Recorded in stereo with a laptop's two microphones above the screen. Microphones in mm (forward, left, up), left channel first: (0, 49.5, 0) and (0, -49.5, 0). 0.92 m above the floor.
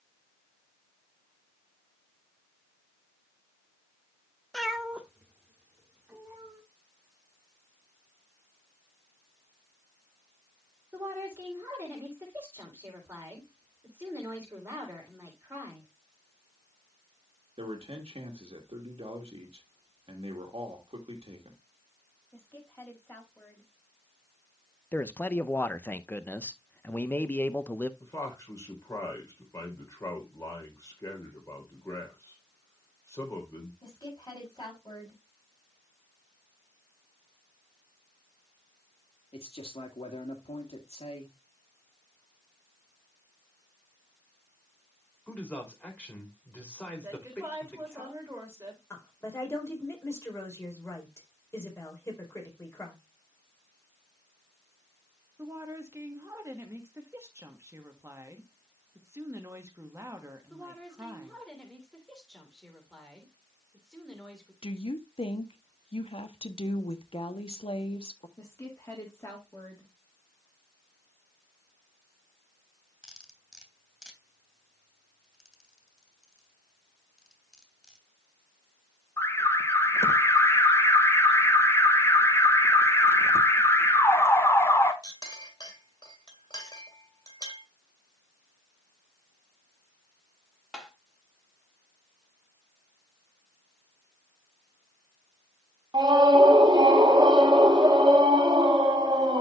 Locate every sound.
4.5 s a cat meowing: 5° left (ahead or behind), 0.5 m; by 6.6 s 25° right (ahead or behind), 1.7 m
10.9 s a woman speaking: 20° right (ahead or behind), 4 m
17.6 s a man speaking: 70° right (ahead or behind), 1.6 m
22.3 s a woman speaking: 20° left (ahead or behind), 4 m
24.9 s a man speaking: 20° left (ahead or behind), 0.6 m
28.0 s a man speaking: 30° left (ahead or behind), 4 m
33.8 s a woman speaking: 35° left (ahead or behind), 5.5 m
39.3 s a man speaking: 75° left (ahead or behind), 2 m
45.3 s a man speaking: 15° left (ahead or behind), 4 m
47.0 s a woman speaking: 25° right (ahead or behind), 3 m
48.9 s a woman speaking: 25° left (ahead or behind), 4 m
55.4 s a woman speaking: 25° right (ahead or behind), 1.3 m
60.5 s a woman speaking: 5° left (ahead or behind), 3 m
64.6 s a woman speaking: 70° left (ahead or behind), 1.2 m
68.4 s a woman speaking: 30° left (ahead or behind), 2 m
73.0 s cutlery clinking: 5° right (ahead or behind), 3 m
79.2 s an alarm: 25° left (ahead or behind), 1.4 m
85.0 s a clink: 45° left (ahead or behind), 2.5 m
90.7 s tapping: centre (ahead or behind), 1.2 m
95.9 s a scream: 50° right (ahead or behind), 1.5 m